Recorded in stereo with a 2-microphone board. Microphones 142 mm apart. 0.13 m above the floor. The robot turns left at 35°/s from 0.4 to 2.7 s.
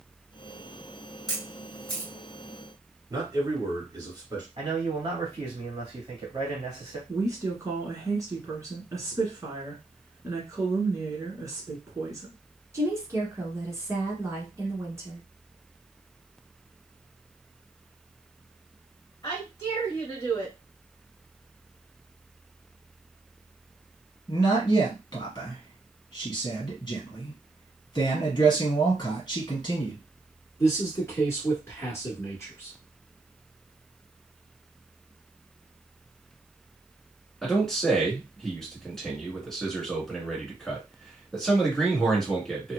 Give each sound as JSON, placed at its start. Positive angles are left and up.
{"t": 1.3, "sound": "a camera shutter", "side_deg": 0, "distance_m": 1.9}
{"t": 3.1, "sound": "a man speaking", "side_deg": -30, "distance_m": 1.4}
{"t": 4.6, "sound": "a man speaking", "side_deg": -35, "distance_m": 1.3}
{"t": 7.1, "sound": "a woman speaking", "side_deg": -25, "distance_m": 1.3}
{"t": 12.7, "sound": "a woman speaking", "side_deg": -20, "distance_m": 1.1}
{"t": 19.2, "sound": "a woman speaking", "side_deg": 25, "distance_m": 1.5}
{"t": 24.3, "sound": "a man speaking", "side_deg": 30, "distance_m": 1.8}
{"t": 30.6, "sound": "a man speaking", "side_deg": 20, "distance_m": 1.2}
{"t": 37.4, "sound": "a man speaking", "side_deg": 5, "distance_m": 1.4}